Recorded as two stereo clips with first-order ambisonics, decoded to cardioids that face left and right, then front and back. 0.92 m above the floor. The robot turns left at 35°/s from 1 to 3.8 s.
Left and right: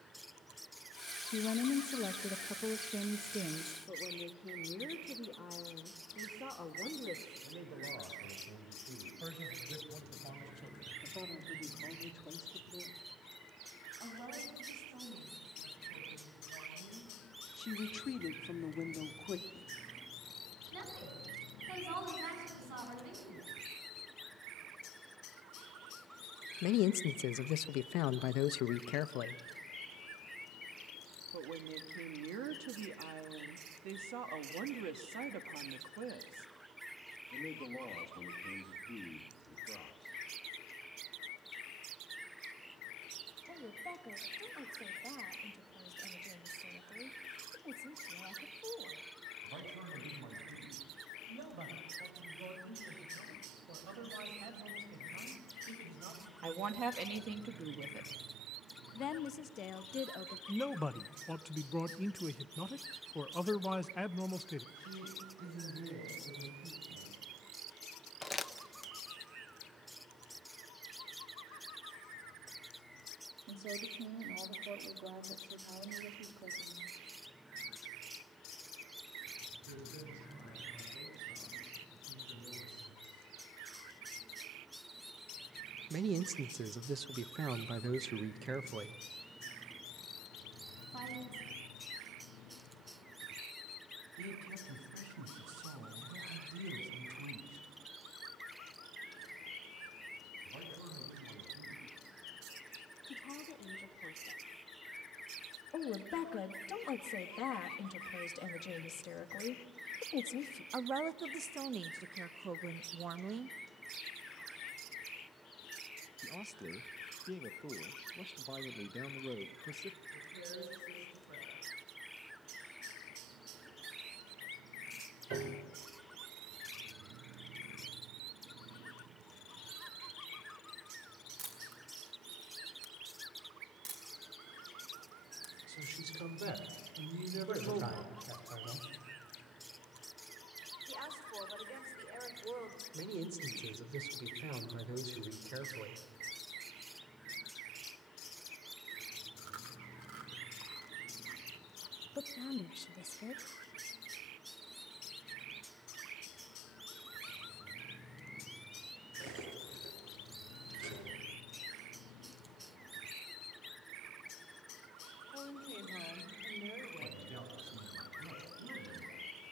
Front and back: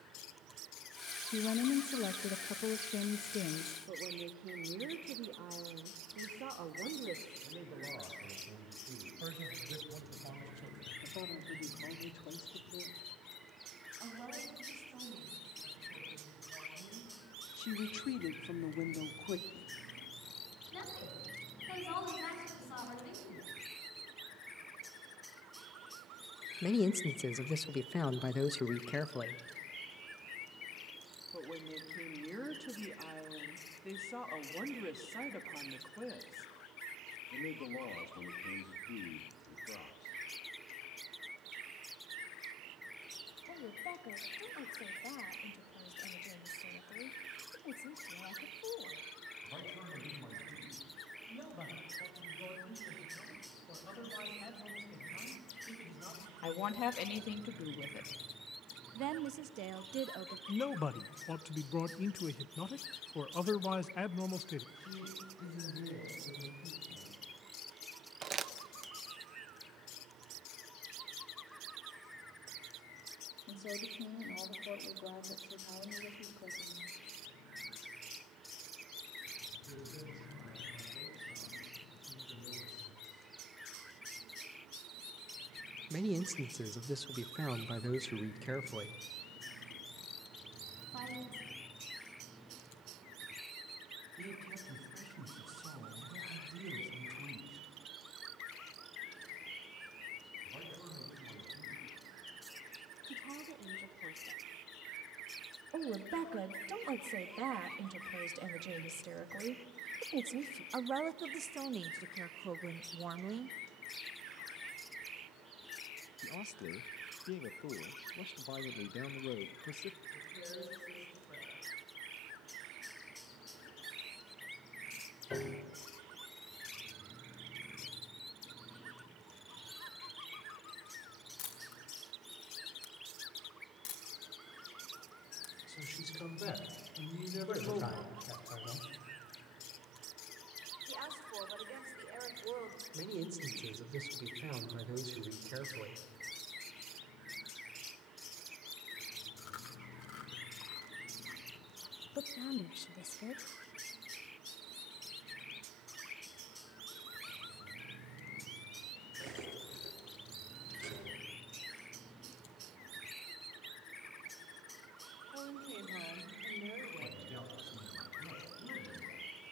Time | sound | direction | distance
1.3 | a woman speaking | 55° left | 0.9 m
3.9 | a woman speaking | 175° left | 1.8 m
7.4 | a man speaking | 125° right | 4 m
9.2 | a man speaking | 155° right | 6 m
11.0 | a man speaking | 5° right | 2 m
14.0 | a woman speaking | 120° right | 6 m
17.6 | a woman speaking | 30° left | 1.2 m
20.7 | a woman speaking | 50° right | 8.5 m
26.6 | a man speaking | 75° left | 0.6 m
31.3 | a woman speaking | 90° right | 1.7 m
37.3 | a man speaking | 5° left | 1.6 m
43.5 | a woman speaking | 5° right | 1.7 m
49.4 | a man speaking | 85° right | 7.5 m
51.3 | a man speaking | 75° right | 6 m
56.4 | a woman speaking | 35° right | 1.7 m
59.0 | a woman speaking | 145° left | 0.7 m
60.5 | a man speaking | 15° left | 0.5 m
64.8 | a woman speaking | 60° right | 7 m
68.2 | crumpling | 165° left | 0.9 m
73.5 | a woman speaking | 40° right | 1.6 m
79.7 | a man speaking | 90° right | 10 m
85.9 | a man speaking | 110° right | 0.7 m
90.8 | a woman speaking | 145° right | 8 m
94.2 | a man speaking | 110° right | 6.5 m
100.5 | a man speaking | 105° right | 6.5 m
103.1 | a woman speaking | 145° left | 1.6 m
105.7 | a woman speaking | 145° left | 1.6 m
110.7 | a woman speaking | 145° right | 0.6 m
116.2 | a man speaking | 5° left | 0.8 m
120.1 | a woman speaking | 90° right | 9.5 m
125.3 | a piano | 75° right | 3.5 m
131.4 | a camera shutter | 40° right | 4.5 m
135.7 | a man speaking | 75° right | 3.5 m
137.5 | a man speaking | 60° right | 3.5 m
140.9 | a woman speaking | 155° right | 3 m
142.9 | a man speaking | 140° right | 3 m
149.4 | chewing | 50° right | 2.5 m
152.2 | a woman speaking | 30° left | 0.7 m
159.2 | cutlery clinking | 140° right | 6.5 m
165.3 | a woman speaking | 175° right | 3.5 m
167.0 | a man speaking | 75° right | 8 m